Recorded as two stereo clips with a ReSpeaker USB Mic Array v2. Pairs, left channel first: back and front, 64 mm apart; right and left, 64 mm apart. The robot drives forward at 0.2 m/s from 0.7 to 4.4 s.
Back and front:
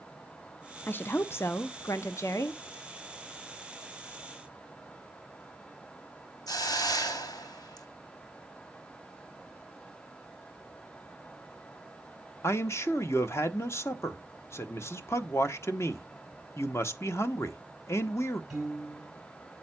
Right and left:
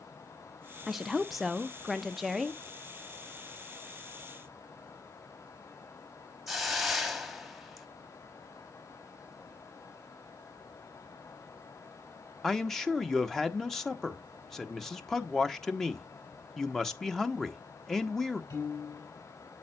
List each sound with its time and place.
0.9 s a woman speaking: 175° left, 0.6 m
6.5 s a hiss: straight behind, 1.3 m
12.4 s a man speaking: 175° right, 0.8 m
18.5 s a piano: 80° right, 4 m